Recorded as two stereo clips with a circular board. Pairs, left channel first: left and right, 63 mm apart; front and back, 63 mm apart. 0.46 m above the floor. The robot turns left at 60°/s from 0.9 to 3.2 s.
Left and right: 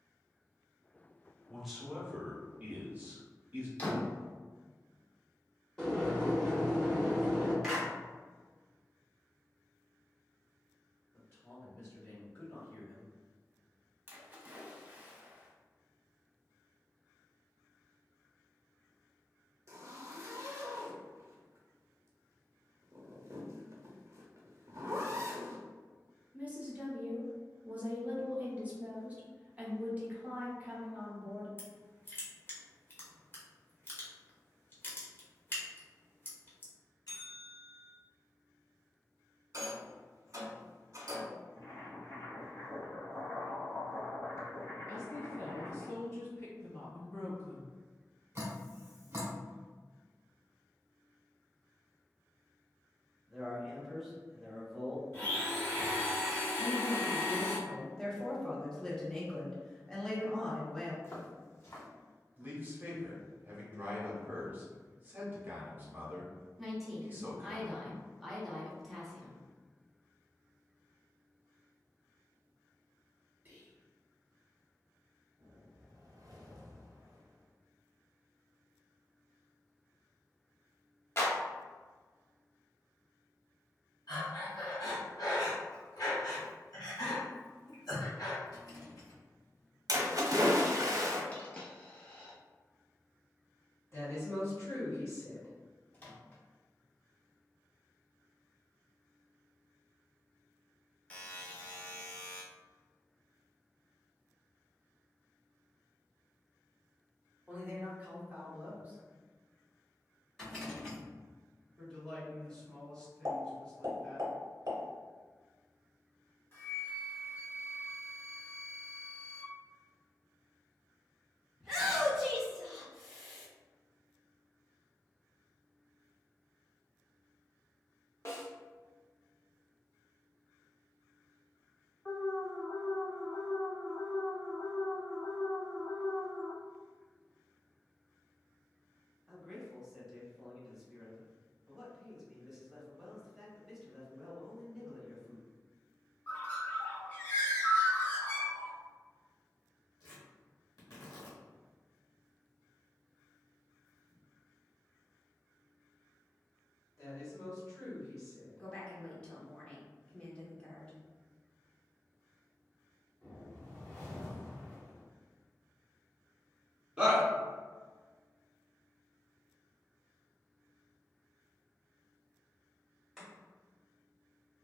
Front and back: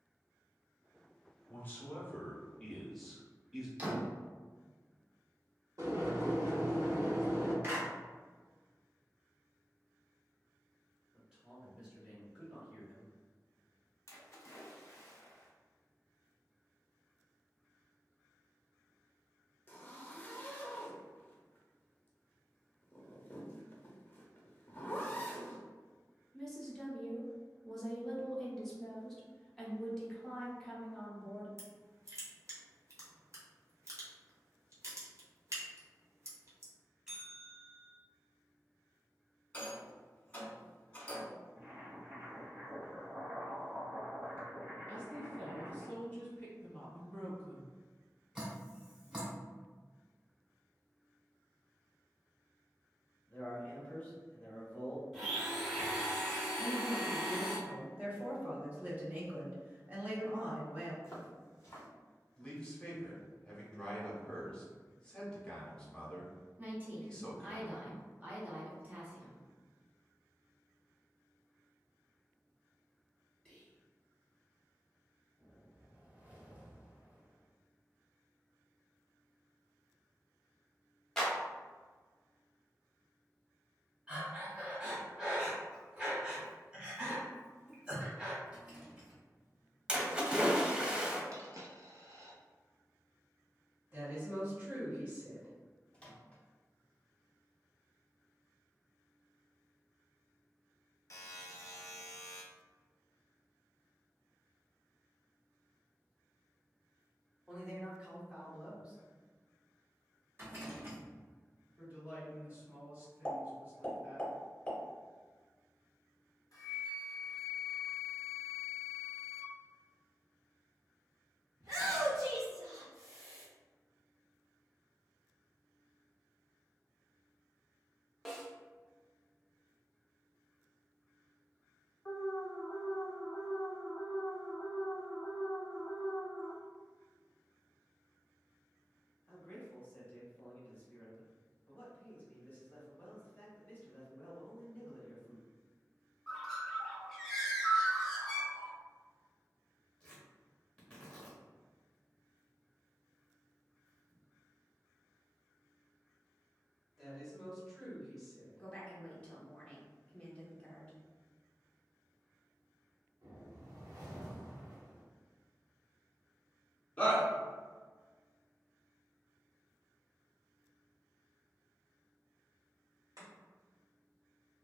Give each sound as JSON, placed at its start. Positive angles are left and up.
{"t": 1.5, "sound": "a man speaking", "azimuth_deg": 5, "distance_m": 0.8}
{"t": 3.8, "sound": "a door slam", "azimuth_deg": 135, "distance_m": 0.7}
{"t": 5.8, "sound": "boiling", "azimuth_deg": 170, "distance_m": 1.1}
{"t": 7.6, "sound": "a clap", "azimuth_deg": 180, "distance_m": 1.2}
{"t": 11.1, "sound": "a man speaking", "azimuth_deg": 110, "distance_m": 1.3}
{"t": 14.1, "sound": "a splash", "azimuth_deg": -30, "distance_m": 0.6}
{"t": 19.7, "sound": "a zipper", "azimuth_deg": -55, "distance_m": 0.5}
{"t": 26.3, "sound": "a woman speaking", "azimuth_deg": -75, "distance_m": 0.7}
{"t": 31.6, "sound": "crushing", "azimuth_deg": 145, "distance_m": 0.7}
{"t": 37.1, "sound": "a bell", "azimuth_deg": 100, "distance_m": 1.2}
{"t": 39.5, "sound": "a rattle", "azimuth_deg": -65, "distance_m": 0.6}
{"t": 41.6, "sound": "boiling", "azimuth_deg": 125, "distance_m": 1.1}
{"t": 44.9, "sound": "a woman speaking", "azimuth_deg": 60, "distance_m": 1.4}
{"t": 48.4, "sound": "dripping", "azimuth_deg": -100, "distance_m": 1.1}
{"t": 53.3, "sound": "a man speaking", "azimuth_deg": -15, "distance_m": 0.8}
{"t": 55.1, "sound": "a blender", "azimuth_deg": 95, "distance_m": 0.9}
{"t": 56.6, "sound": "a woman speaking", "azimuth_deg": 160, "distance_m": 0.8}
{"t": 61.0, "sound": "footsteps", "azimuth_deg": 45, "distance_m": 1.1}
{"t": 62.4, "sound": "a man speaking", "azimuth_deg": -65, "distance_m": 0.9}
{"t": 66.6, "sound": "a woman speaking", "azimuth_deg": -175, "distance_m": 0.7}
{"t": 73.5, "sound": "whispering", "azimuth_deg": -65, "distance_m": 1.4}
{"t": 75.4, "sound": "a whoosh", "azimuth_deg": -115, "distance_m": 0.6}
{"t": 81.2, "sound": "a clap", "azimuth_deg": 75, "distance_m": 0.8}
{"t": 84.1, "sound": "breathing", "azimuth_deg": 105, "distance_m": 1.1}
{"t": 88.5, "sound": "a rattle", "azimuth_deg": 110, "distance_m": 1.0}
{"t": 89.9, "sound": "a splash", "azimuth_deg": -105, "distance_m": 0.7}
{"t": 91.3, "sound": "a dropped coin", "azimuth_deg": 155, "distance_m": 0.8}
{"t": 93.9, "sound": "a woman speaking", "azimuth_deg": 125, "distance_m": 2.0}
{"t": 95.9, "sound": "a microwave", "azimuth_deg": 55, "distance_m": 0.6}
{"t": 101.1, "sound": "a buzzer", "azimuth_deg": 25, "distance_m": 0.5}
{"t": 107.5, "sound": "a man speaking", "azimuth_deg": -115, "distance_m": 0.9}
{"t": 110.4, "sound": "a rattle", "azimuth_deg": 170, "distance_m": 1.5}
{"t": 111.8, "sound": "a man speaking", "azimuth_deg": 150, "distance_m": 1.4}
{"t": 113.2, "sound": "a pop", "azimuth_deg": -70, "distance_m": 0.6}
{"t": 116.5, "sound": "a flute", "azimuth_deg": 30, "distance_m": 0.7}
{"t": 121.6, "sound": "a shout", "azimuth_deg": -175, "distance_m": 1.8}
{"t": 128.2, "sound": "a snare drum", "azimuth_deg": 90, "distance_m": 0.8}
{"t": 132.1, "sound": "an alarm", "azimuth_deg": 40, "distance_m": 0.5}
{"t": 139.3, "sound": "a man speaking", "azimuth_deg": -10, "distance_m": 0.9}
{"t": 146.3, "sound": "a bird", "azimuth_deg": 80, "distance_m": 0.6}
{"t": 150.0, "sound": "tearing paper", "azimuth_deg": 75, "distance_m": 1.1}
{"t": 157.0, "sound": "a woman speaking", "azimuth_deg": 95, "distance_m": 1.3}
{"t": 158.6, "sound": "a woman speaking", "azimuth_deg": 40, "distance_m": 0.7}
{"t": 163.2, "sound": "a whoosh", "azimuth_deg": 170, "distance_m": 1.2}
{"t": 167.0, "sound": "a shout", "azimuth_deg": -40, "distance_m": 1.1}
{"t": 173.2, "sound": "chopping", "azimuth_deg": 180, "distance_m": 1.2}